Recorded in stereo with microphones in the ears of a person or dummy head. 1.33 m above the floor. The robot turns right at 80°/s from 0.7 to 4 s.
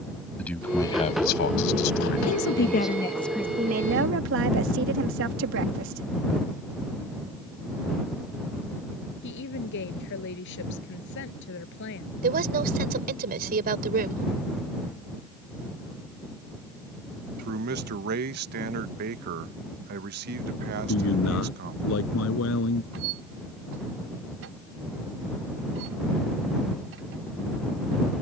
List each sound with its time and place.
0.4 s a man speaking: 5° left; by 3.0 s 170° right
2.2 s a woman speaking: 95° left; by 3.5 s 170° right
3.6 s a woman speaking: 150° right; by 6.1 s 115° right
9.2 s a woman speaking: 65° left (ahead or behind)
12.2 s a woman speaking: 50° right (ahead or behind)
17.4 s a man speaking: 50° right (ahead or behind)
20.9 s a man speaking: 75° left (ahead or behind)
22.9 s a squeak: 55° right (ahead or behind)